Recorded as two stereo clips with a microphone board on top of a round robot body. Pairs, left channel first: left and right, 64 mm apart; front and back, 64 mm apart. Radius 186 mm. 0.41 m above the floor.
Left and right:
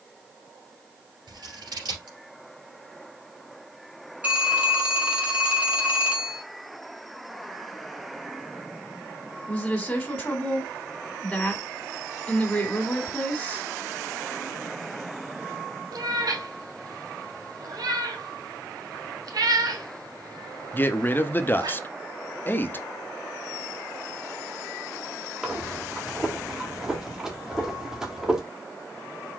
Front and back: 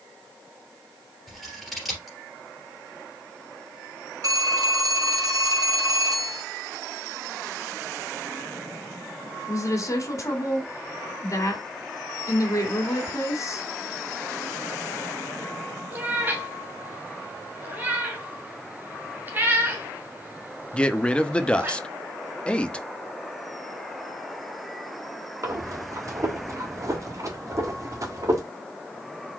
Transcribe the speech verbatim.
Was it a social trouble that in the Great Rivulet place? Get rid of the dust. Eight.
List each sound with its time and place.
1.3 s scissors: 90° right, 2.5 m
4.2 s a phone ringing: 155° right, 1.8 m
9.5 s a woman speaking: 15° left, 2.5 m
15.9 s a cat meowing: 115° right, 0.9 m
20.7 s a man speaking: 60° left, 0.9 m
25.4 s breathing: 165° right, 1.9 m